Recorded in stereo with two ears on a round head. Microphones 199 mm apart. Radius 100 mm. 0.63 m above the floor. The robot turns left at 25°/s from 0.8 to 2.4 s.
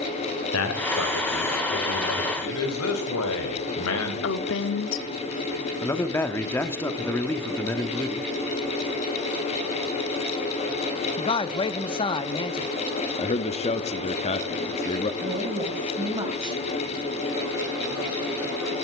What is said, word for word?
That it is this way, man. Opened. Another battery dashed up to the relief of the men in blue. The guards waved them aside and answered. I heard the shouts of their captains. They ru- Much.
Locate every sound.
0.5 s a man speaking: 100° left, 2 m; by 2.3 s 60° left, 2 m
2.4 s a man speaking: 70° left (ahead or behind), 3.5 m
4.2 s a woman speaking: 60° left (ahead or behind), 1.2 m
5.8 s a man speaking: 10° left (ahead or behind), 1.1 m
11.2 s a man speaking: 20° left (ahead or behind), 0.6 m
13.2 s a man speaking: 30° left (ahead or behind), 0.8 m
15.2 s a woman speaking: 20° right (ahead or behind), 4 m